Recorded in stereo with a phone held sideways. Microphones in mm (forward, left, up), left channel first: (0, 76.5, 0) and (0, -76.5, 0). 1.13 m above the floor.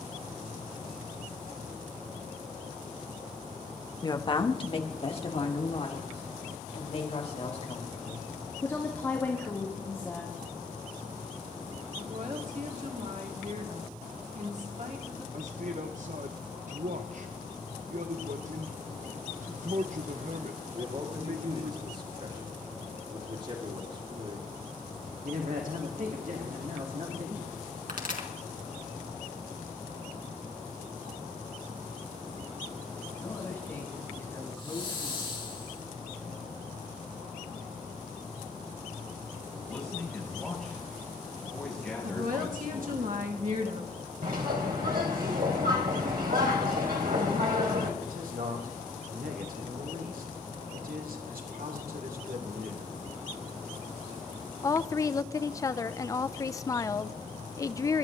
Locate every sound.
4.0 s a woman speaking: 30° left (ahead or behind), 1.0 m; by 8.3 s 50° left (ahead or behind), 5 m
8.6 s a woman speaking: 15° left (ahead or behind), 2.0 m
12.0 s a woman speaking: 55° right (ahead or behind), 2.5 m
15.3 s a man speaking: 60° right (ahead or behind), 0.8 m
20.7 s a man speaking: 55° right (ahead or behind), 2.5 m
25.2 s a man speaking: 65° right (ahead or behind), 2 m
27.9 s a pop: 75° right (ahead or behind), 3.5 m
33.2 s a man speaking: 10° left (ahead or behind), 7 m
34.5 s a hiss: 35° left (ahead or behind), 2.5 m
39.7 s a man speaking: 5° left (ahead or behind), 9.5 m
42.0 s a woman speaking: 65° right (ahead or behind), 2.5 m
44.2 s a bird: 85° right, 3.5 m
48.0 s a man speaking: 75° right (ahead or behind), 2.5 m
54.6 s a woman speaking: 20° left (ahead or behind), 0.6 m